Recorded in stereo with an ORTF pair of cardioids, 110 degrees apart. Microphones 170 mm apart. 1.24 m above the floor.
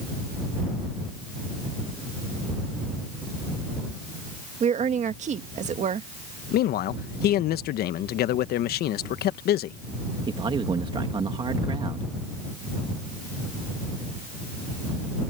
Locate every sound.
4.6 s a woman speaking: 45° right
6.5 s a man speaking: 65° left
10.3 s a man speaking: 30° right